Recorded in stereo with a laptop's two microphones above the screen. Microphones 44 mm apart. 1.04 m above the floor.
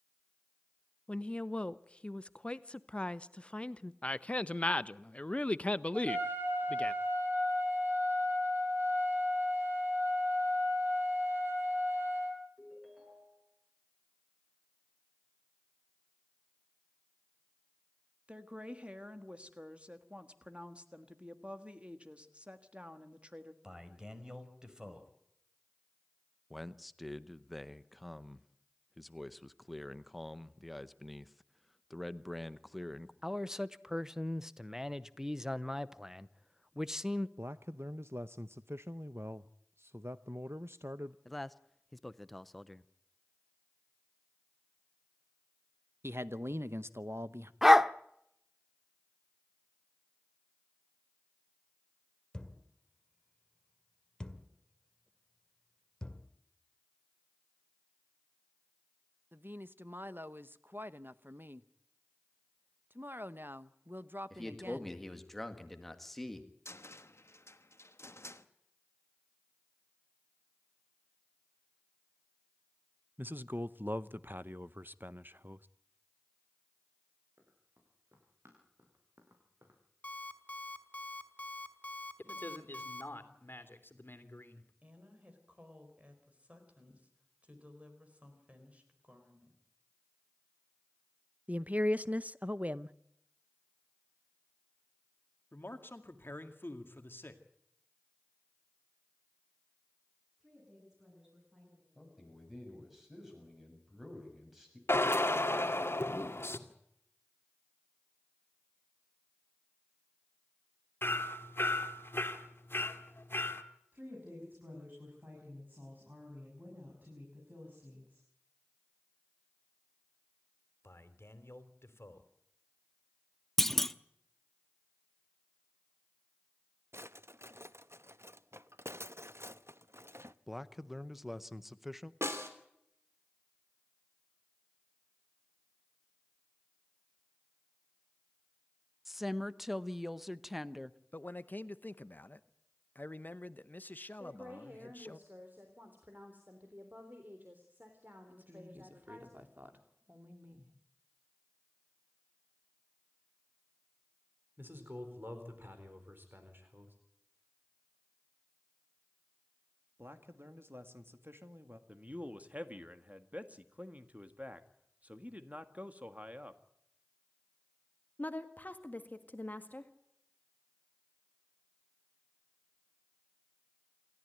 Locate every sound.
1.1 s a woman speaking: 25° left (ahead or behind), 0.7 m
4.0 s a man speaking: 30° left (ahead or behind), 0.5 m
5.9 s a trumpet: 50° right (ahead or behind), 6 m
12.6 s a ringtone: 5° right (ahead or behind), 6.5 m
18.3 s a woman speaking: 25° right (ahead or behind), 1.4 m
23.6 s a man speaking: 15° right (ahead or behind), 4.5 m
26.5 s a man speaking: centre (ahead or behind), 0.7 m
33.2 s a man speaking: 10° right (ahead or behind), 0.8 m
37.4 s a man speaking: 65° right (ahead or behind), 0.5 m
41.2 s a man speaking: 5° left (ahead or behind), 0.6 m
46.0 s a man speaking: 70° right (ahead or behind), 0.8 m
47.6 s a dog barking: 10° right (ahead or behind), 0.8 m
52.3 s a thud: 15° left (ahead or behind), 2 m
59.3 s a woman speaking: 50° right (ahead or behind), 0.8 m
64.3 s a man speaking: 5° left (ahead or behind), 1.7 m
66.7 s a cupboard door: 80° left, 1.2 m
73.2 s a man speaking: 45° right (ahead or behind), 0.8 m
77.4 s running footsteps: 60° right (ahead or behind), 7.5 m; by 79.8 s 65° right (ahead or behind), 4.5 m
80.0 s an alarm clock: 30° left (ahead or behind), 4.5 m
82.2 s a man speaking: 55° left (ahead or behind), 3 m
84.8 s a woman speaking: 30° right (ahead or behind), 4.5 m
91.5 s a woman speaking: 35° right (ahead or behind), 0.7 m
95.5 s a man speaking: 55° left (ahead or behind), 2.0 m
100.4 s a woman speaking: 15° right (ahead or behind), 8.5 m
102.0 s a man speaking: 5° right (ahead or behind), 6.5 m
104.9 s a drill: 65° left (ahead or behind), 2 m
111.0 s hammering: 60° left (ahead or behind), 1.5 m
113.9 s a woman speaking: 45° right (ahead or behind), 6.5 m
120.8 s a man speaking: 70° left (ahead or behind), 3 m
123.6 s a clunk: 5° left (ahead or behind), 0.9 m
126.9 s a drawer: 70° right (ahead or behind), 0.6 m
130.5 s a man speaking: 5° right (ahead or behind), 0.7 m
132.2 s a snare drum: 75° right (ahead or behind), 3 m
139.1 s a woman speaking: 5° right (ahead or behind), 0.7 m
141.1 s a man speaking: 45° left (ahead or behind), 0.8 m
144.2 s a woman speaking: 45° right (ahead or behind), 3.5 m
148.3 s a woman speaking: 45° right (ahead or behind), 3.5 m
154.6 s a man speaking: 50° right (ahead or behind), 4.5 m
160.0 s a man speaking: 60° right (ahead or behind), 2 m
161.9 s a man speaking: 35° right (ahead or behind), 1.9 m
168.2 s a woman speaking: 40° left (ahead or behind), 1.8 m